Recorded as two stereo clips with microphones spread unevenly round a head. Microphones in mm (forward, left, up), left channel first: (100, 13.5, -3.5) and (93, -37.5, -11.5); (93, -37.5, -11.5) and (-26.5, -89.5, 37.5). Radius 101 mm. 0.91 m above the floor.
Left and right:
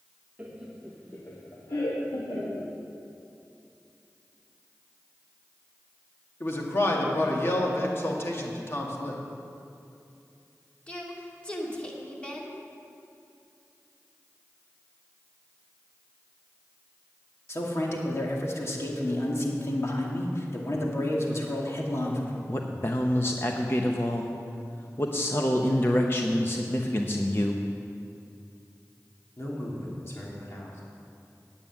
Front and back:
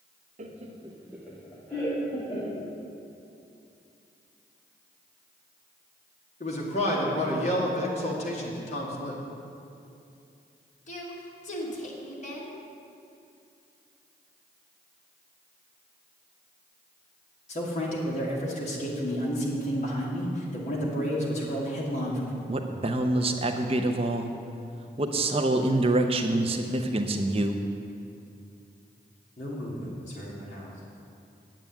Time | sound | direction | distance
0.4 | laughter | 130° right | 1.1 m
6.4 | a man speaking | 40° left | 2 m
10.9 | a woman speaking | 10° left | 2.5 m
17.5 | a man speaking | 45° left | 2 m
22.5 | a man speaking | 140° left | 0.6 m
29.4 | a man speaking | 45° left | 2.5 m